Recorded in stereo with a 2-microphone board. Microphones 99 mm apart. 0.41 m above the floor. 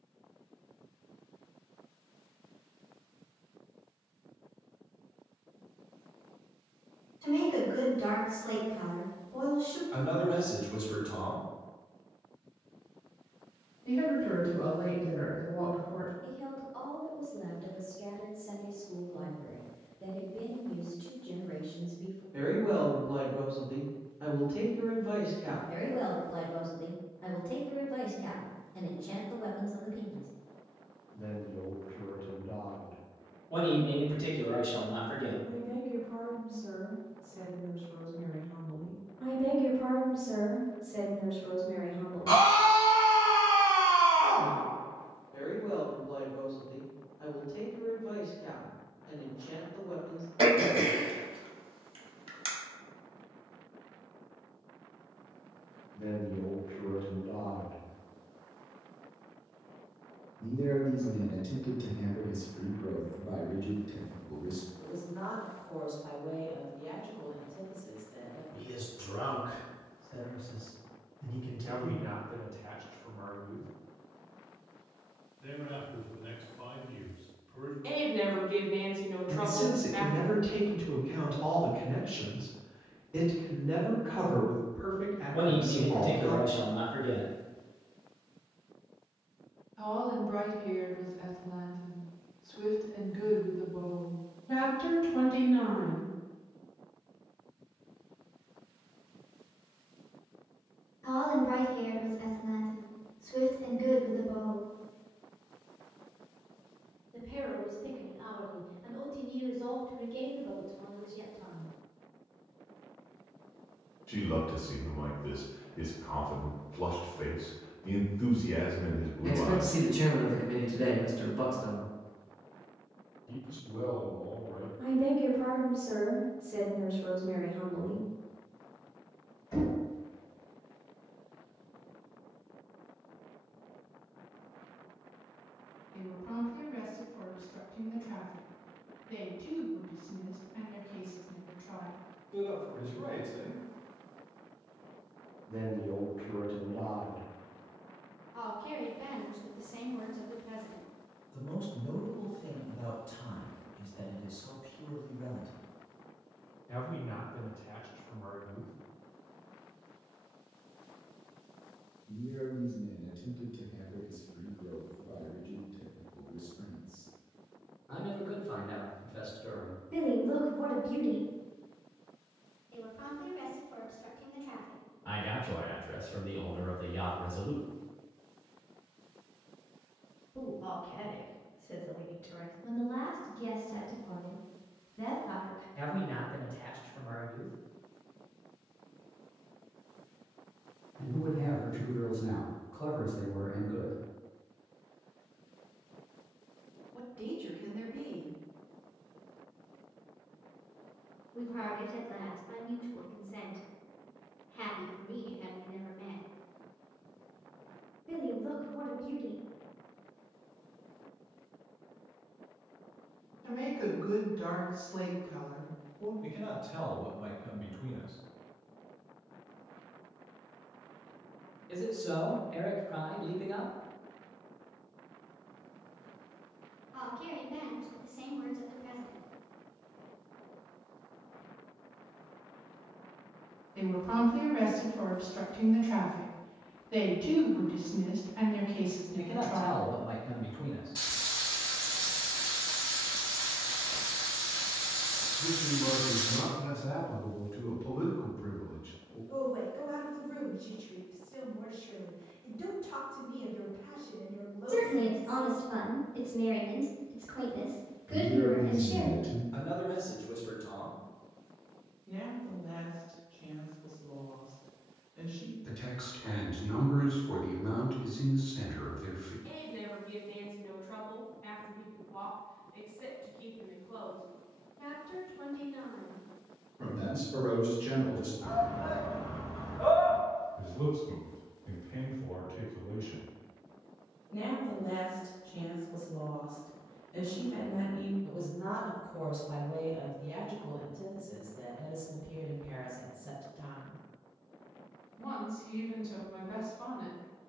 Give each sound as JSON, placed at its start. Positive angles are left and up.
{"t": 7.2, "sound": "a woman speaking", "side_deg": 35, "distance_m": 1.8}
{"t": 9.9, "sound": "a man speaking", "side_deg": -15, "distance_m": 1.1}
{"t": 13.8, "sound": "a woman speaking", "side_deg": 35, "distance_m": 1.8}
{"t": 16.2, "sound": "a woman speaking", "side_deg": 15, "distance_m": 0.8}
{"t": 22.3, "sound": "a woman speaking", "side_deg": -20, "distance_m": 1.0}
{"t": 25.7, "sound": "a woman speaking", "side_deg": 20, "distance_m": 1.0}
{"t": 31.1, "sound": "a man speaking", "side_deg": 20, "distance_m": 1.2}
{"t": 33.5, "sound": "a man speaking", "side_deg": 55, "distance_m": 1.6}
{"t": 35.4, "sound": "a woman speaking", "side_deg": -25, "distance_m": 1.5}
{"t": 39.2, "sound": "a woman speaking", "side_deg": 0, "distance_m": 1.2}
{"t": 42.3, "sound": "a scream", "side_deg": 40, "distance_m": 2.0}
{"t": 45.3, "sound": "a woman speaking", "side_deg": 45, "distance_m": 1.5}
{"t": 50.4, "sound": "throat clearing", "side_deg": -65, "distance_m": 0.5}
{"t": 55.9, "sound": "a man speaking", "side_deg": 55, "distance_m": 1.2}
{"t": 60.4, "sound": "a man speaking", "side_deg": 40, "distance_m": 1.2}
{"t": 64.8, "sound": "a woman speaking", "side_deg": -20, "distance_m": 1.6}
{"t": 68.5, "sound": "a man speaking", "side_deg": 35, "distance_m": 1.8}
{"t": 71.6, "sound": "a man speaking", "side_deg": -30, "distance_m": 0.8}
{"t": 75.4, "sound": "a man speaking", "side_deg": -15, "distance_m": 1.6}
{"t": 77.8, "sound": "a woman speaking", "side_deg": -20, "distance_m": 1.2}
{"t": 79.3, "sound": "a man speaking", "side_deg": -10, "distance_m": 1.2}
{"t": 85.3, "sound": "a man speaking", "side_deg": 40, "distance_m": 1.4}
{"t": 89.8, "sound": "a woman speaking", "side_deg": 0, "distance_m": 0.8}
{"t": 94.5, "sound": "a woman speaking", "side_deg": 45, "distance_m": 1.7}
{"t": 101.0, "sound": "a woman speaking", "side_deg": 35, "distance_m": 2.0}
{"t": 107.1, "sound": "a woman speaking", "side_deg": -30, "distance_m": 0.8}
{"t": 114.1, "sound": "a man speaking", "side_deg": 25, "distance_m": 0.9}
{"t": 119.2, "sound": "a man speaking", "side_deg": -5, "distance_m": 1.6}
{"t": 123.3, "sound": "a man speaking", "side_deg": 45, "distance_m": 1.9}
{"t": 124.8, "sound": "a woman speaking", "side_deg": -25, "distance_m": 0.8}
{"t": 129.5, "sound": "knocking", "side_deg": 40, "distance_m": 1.9}
{"t": 135.9, "sound": "a woman speaking", "side_deg": 25, "distance_m": 1.7}
{"t": 142.3, "sound": "a man speaking", "side_deg": -20, "distance_m": 0.8}
{"t": 145.5, "sound": "a man speaking", "side_deg": -20, "distance_m": 1.0}
{"t": 148.3, "sound": "a woman speaking", "side_deg": -35, "distance_m": 1.0}
{"t": 151.3, "sound": "a man speaking", "side_deg": 25, "distance_m": 1.6}
{"t": 156.7, "sound": "a man speaking", "side_deg": 25, "distance_m": 1.1}
{"t": 162.1, "sound": "a man speaking", "side_deg": 60, "distance_m": 1.3}
{"t": 167.9, "sound": "a man speaking", "side_deg": 10, "distance_m": 1.0}
{"t": 169.9, "sound": "a woman speaking", "side_deg": -15, "distance_m": 1.0}
{"t": 172.7, "sound": "a woman speaking", "side_deg": 45, "distance_m": 1.5}
{"t": 175.1, "sound": "a man speaking", "side_deg": 25, "distance_m": 1.3}
{"t": 180.3, "sound": "a woman speaking", "side_deg": 25, "distance_m": 1.4}
{"t": 182.6, "sound": "a woman speaking", "side_deg": 40, "distance_m": 2.0}
{"t": 185.8, "sound": "a man speaking", "side_deg": 15, "distance_m": 1.2}
{"t": 191.0, "sound": "a man speaking", "side_deg": 40, "distance_m": 1.9}
{"t": 196.9, "sound": "a woman speaking", "side_deg": -20, "distance_m": 0.8}
{"t": 201.3, "sound": "a woman speaking", "side_deg": 20, "distance_m": 0.8}
{"t": 208.1, "sound": "a woman speaking", "side_deg": -15, "distance_m": 0.8}
{"t": 213.4, "sound": "a woman speaking", "side_deg": 45, "distance_m": 1.4}
{"t": 216.2, "sound": "a man speaking", "side_deg": 0, "distance_m": 1.3}
{"t": 221.7, "sound": "a man speaking", "side_deg": 0, "distance_m": 0.8}
{"t": 226.9, "sound": "a woman speaking", "side_deg": -10, "distance_m": 0.8}
{"t": 233.8, "sound": "a woman speaking", "side_deg": -20, "distance_m": 1.5}
{"t": 239.2, "sound": "a man speaking", "side_deg": 30, "distance_m": 0.9}
{"t": 240.9, "sound": "frying", "side_deg": 45, "distance_m": 0.9}
{"t": 245.4, "sound": "a man speaking", "side_deg": 25, "distance_m": 0.8}
{"t": 249.3, "sound": "a woman speaking", "side_deg": 25, "distance_m": 1.5}
{"t": 254.7, "sound": "a woman speaking", "side_deg": -30, "distance_m": 1.5}
{"t": 258.1, "sound": "a man speaking", "side_deg": -25, "distance_m": 1.0}
{"t": 259.5, "sound": "a man speaking", "side_deg": 25, "distance_m": 0.8}
{"t": 262.1, "sound": "a woman speaking", "side_deg": -15, "distance_m": 1.0}
{"t": 265.6, "sound": "a man speaking", "side_deg": 5, "distance_m": 1.0}
{"t": 269.4, "sound": "a woman speaking", "side_deg": 20, "distance_m": 1.7}
{"t": 274.8, "sound": "a woman speaking", "side_deg": 40, "distance_m": 1.7}
{"t": 276.8, "sound": "a man speaking", "side_deg": -30, "distance_m": 1.3}
{"t": 278.4, "sound": "a shout", "side_deg": -5, "distance_m": 0.9}
{"t": 280.6, "sound": "a man speaking", "side_deg": 30, "distance_m": 1.7}
{"t": 284.3, "sound": "a woman speaking", "side_deg": 40, "distance_m": 1.6}
{"t": 288.2, "sound": "a woman speaking", "side_deg": -20, "distance_m": 1.5}
{"t": 295.2, "sound": "a woman speaking", "side_deg": 30, "distance_m": 1.7}